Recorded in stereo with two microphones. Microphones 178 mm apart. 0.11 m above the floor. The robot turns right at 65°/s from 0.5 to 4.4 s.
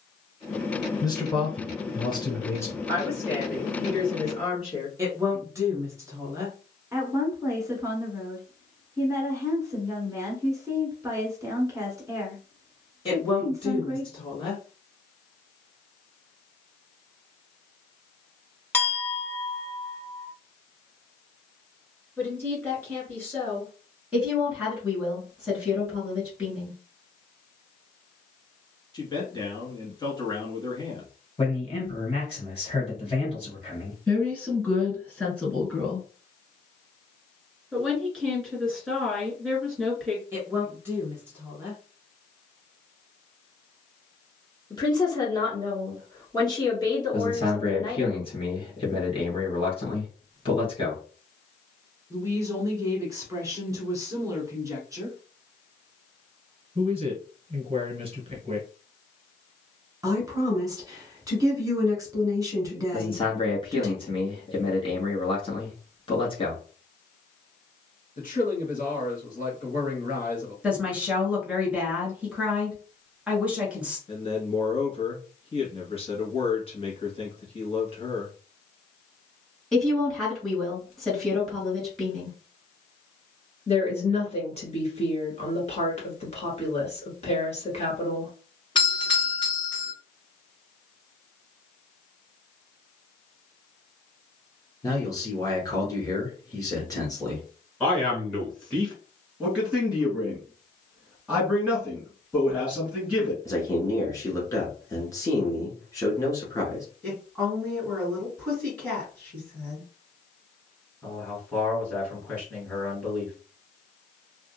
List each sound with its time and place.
1.0 s a man speaking: 20° left (ahead or behind), 1.2 m; by 2.8 s 10° left (ahead or behind), 1.2 m
2.9 s a woman speaking: 40° right, 1.8 m; by 4.9 s 55° left, 1.8 m
5.0 s a woman speaking: 15° right (ahead or behind), 1.2 m
6.9 s a woman speaking: 15° right (ahead or behind), 1.1 m
13.1 s a woman speaking: 30° left (ahead or behind), 1.9 m
18.7 s a clink: 10° left (ahead or behind), 0.8 m
22.2 s a woman speaking: 10° left (ahead or behind), 1.9 m
24.1 s a woman speaking: 5° right (ahead or behind), 1.4 m
28.9 s a man speaking: 25° left (ahead or behind), 1.4 m
31.4 s a man speaking: 25° left (ahead or behind), 1.7 m
34.1 s a woman speaking: 10° left (ahead or behind), 1.8 m
37.7 s a woman speaking: 5° left (ahead or behind), 2.0 m
40.3 s a woman speaking: 15° right (ahead or behind), 1.6 m
44.7 s a woman speaking: 25° left (ahead or behind), 1.5 m
47.1 s a man speaking: 30° left (ahead or behind), 1.7 m
52.1 s a woman speaking: 20° right (ahead or behind), 1.1 m
56.8 s a man speaking: 30° right (ahead or behind), 1.4 m
60.0 s a woman speaking: 20° right (ahead or behind), 1.3 m
62.9 s a man speaking: 30° left (ahead or behind), 1.3 m
68.2 s a man speaking: 45° left (ahead or behind), 1.7 m
70.6 s a woman speaking: 5° right (ahead or behind), 1.3 m
74.1 s a man speaking: 30° left (ahead or behind), 1.2 m
79.7 s a woman speaking: centre (ahead or behind), 1.6 m
83.7 s a woman speaking: 35° left (ahead or behind), 1.6 m
88.8 s a doorbell: 25° left (ahead or behind), 2.0 m
94.8 s a man speaking: 20° left (ahead or behind), 1.4 m
97.8 s a man speaking: 5° left (ahead or behind), 1.3 m
99.4 s a man speaking: 5° right (ahead or behind), 1.5 m
103.5 s a man speaking: 20° left (ahead or behind), 1.3 m
107.0 s a woman speaking: 10° left (ahead or behind), 1.9 m
111.0 s a man speaking: 10° left (ahead or behind), 1.9 m